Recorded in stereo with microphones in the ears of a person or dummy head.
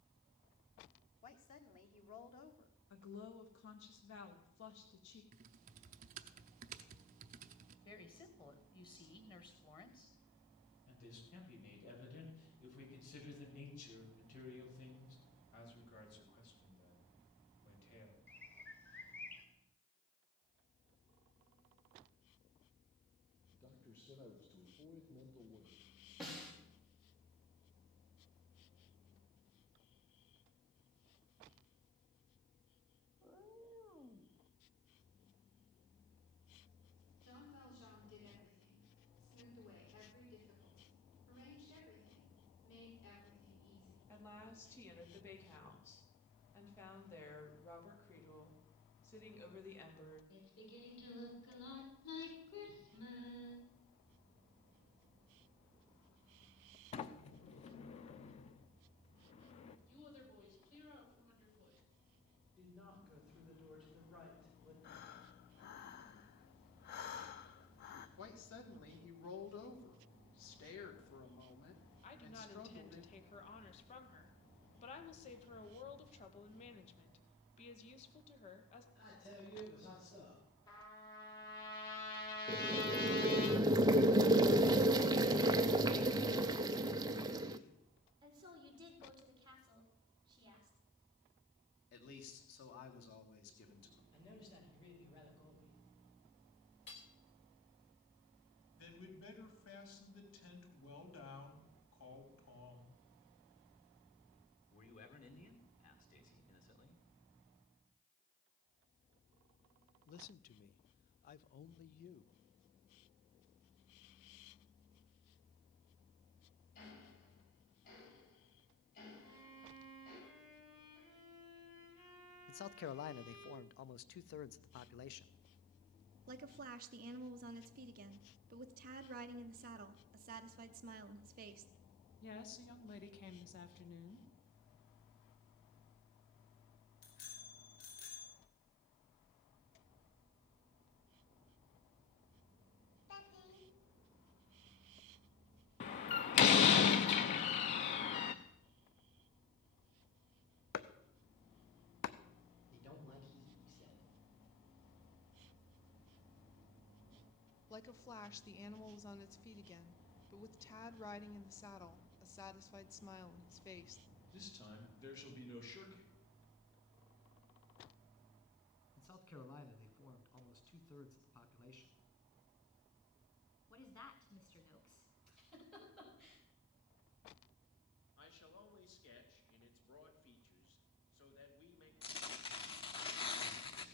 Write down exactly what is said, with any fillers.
Quite suddenly, he rolled over. A glow of conscious valor flushed the cheek. Very simple, you see, Nurse Florence. And this can be made evident if we consider the nature of material things as regards your question then, Quintero. The doctor said I was to avoid mental work. Jean Valjean did everything, smoothed away every difficulty, arranged everything, made everything easy. At last he entered the bakehouse, and found there Robert Creedle, sitting over the ember. It's beginning to look a lot like Christmas. You other boys, clear out from underfoot. Do not go through the door to the right, Linda. Quite suddenly, he rolled over, stared for a moment. I do not intend to take her honors from her, but I will save her a world of trouble in management. Be as useful to her as... I tell you, it was not so. And so you did go to the castle, she asked. At least, so I was always given to them. I noticed that degree would be rather gory. Then we'd better fasten the tent well down, called Tom. Were you ever an Indian? Asked Stacy innocently. Listen to me. I've only you. In South Carolina, they formed almost two-thirds of the population. Like a flash, the animal was on its feet again, but with Tad riding in the saddle, a satisfied smile on his face. Yes, a young lady came this afternoon. Daddy. They don't like heat, he said. Like a flash, the animal was on its feet again, but with Tad riding in the saddle, a satisfied smile on his face. This time, there shall be no shirking. In South Carolina, they formed almost two-thirds of the population. What is that, Mister Noakes? I shall only sketch in its broad features so that we may...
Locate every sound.
1.2 s a woman speaking: 45° left (ahead or behind), 1.3 m
2.9 s a woman speaking: 70° left (ahead or behind), 1.2 m
5.3 s typing on a keyboard: 45° right (ahead or behind), 0.7 m
7.8 s a woman speaking: 25° left (ahead or behind), 1.6 m
10.9 s a man speaking: 45° left (ahead or behind), 7.5 m
15.5 s a man speaking: 60° left (ahead or behind), 5 m
18.3 s a bird: 10° left (ahead or behind), 1.7 m
23.5 s a man speaking: 15° left (ahead or behind), 1.9 m
26.2 s a snare drum: centre (ahead or behind), 4 m
33.2 s a cat meowing: 5° left (ahead or behind), 1.3 m
37.2 s a woman speaking: 70° left (ahead or behind), 5 m
44.1 s a woman speaking: 15° left (ahead or behind), 3.5 m
50.3 s singing: 65° left (ahead or behind), 6 m
56.9 s a sliding door: 35° left (ahead or behind), 0.7 m
59.9 s a woman speaking: 45° left (ahead or behind), 9.5 m
62.6 s a woman speaking: 10° left (ahead or behind), 6.5 m
64.8 s breathing: 55° left (ahead or behind), 1.0 m
68.2 s a woman speaking: 75° left (ahead or behind), 2 m
72.0 s a woman speaking: 40° left (ahead or behind), 1.9 m
79.0 s a man speaking: 45° left (ahead or behind), 8 m
80.7 s a trumpet: 25° left (ahead or behind), 4.5 m
82.5 s boiling: 25° right (ahead or behind), 0.7 m
88.2 s a woman speaking: 25° right (ahead or behind), 4.5 m
91.9 s a man speaking: 55° left (ahead or behind), 2.0 m
94.1 s a man speaking: 25° left (ahead or behind), 7 m
96.9 s hammering: 30° left (ahead or behind), 1.5 m
98.8 s a man speaking: 85° left, 4 m
104.7 s a man speaking: 45° left (ahead or behind), 1.8 m
110.1 s a man speaking: 45° left (ahead or behind), 0.6 m
116.8 s ticking: 50° left (ahead or behind), 8.5 m
119.2 s a violin: 25° left (ahead or behind), 6.5 m
122.5 s a man speaking: 55° left (ahead or behind), 0.5 m
126.3 s a woman speaking: 50° right (ahead or behind), 0.7 m
132.2 s a woman speaking: 55° left (ahead or behind), 1.6 m
137.0 s a bicycle bell: 50° left (ahead or behind), 5.5 m
143.1 s a child speaking: 75° left (ahead or behind), 3 m
145.8 s a door slam: 30° left (ahead or behind), 0.6 m
150.7 s chopping: 60° left (ahead or behind), 0.7 m
152.7 s a man speaking: 45° left (ahead or behind), 6 m
157.7 s a woman speaking: 20° left (ahead or behind), 0.7 m
164.3 s a man speaking: 20° left (ahead or behind), 3.5 m
169.0 s a man speaking: 20° left (ahead or behind), 1.6 m
173.7 s a woman speaking: 20° left (ahead or behind), 1.8 m
175.3 s a giggle: 5° left (ahead or behind), 5 m
178.2 s a man speaking: 80° left, 3 m
182.0 s tearing paper: 30° left (ahead or behind), 0.8 m